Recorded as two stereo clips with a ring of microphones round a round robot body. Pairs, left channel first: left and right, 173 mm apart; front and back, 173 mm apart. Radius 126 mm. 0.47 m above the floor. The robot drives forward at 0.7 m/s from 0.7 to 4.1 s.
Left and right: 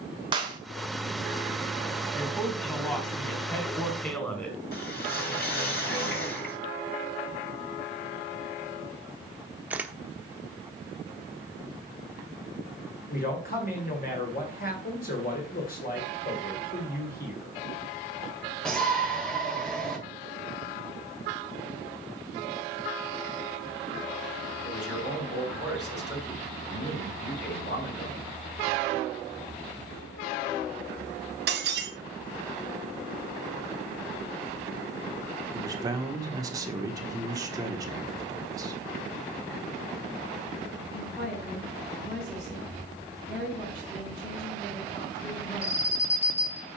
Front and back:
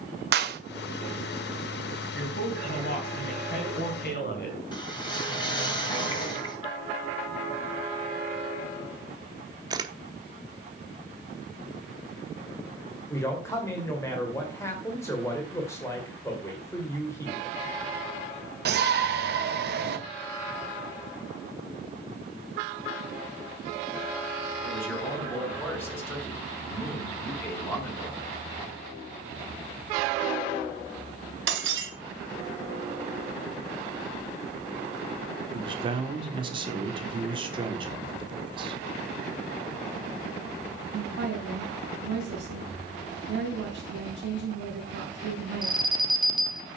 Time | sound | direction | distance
0.3 | a clap | 155° right | 1.2 m
2.1 | a woman speaking | 10° left | 3.5 m
4.7 | a whoosh | 65° left | 5.5 m
9.7 | a camera shutter | 160° right | 0.8 m
13.1 | a man speaking | 70° left | 2.5 m
18.6 | a shout | 175° left | 1.7 m
24.6 | a man speaking | 80° left | 6 m
31.5 | breaking glass | 140° right | 2 m
35.5 | a man speaking | 145° right | 1.5 m
40.9 | a woman speaking | 175° right | 2.5 m
45.6 | an alarm | 145° left | 1.9 m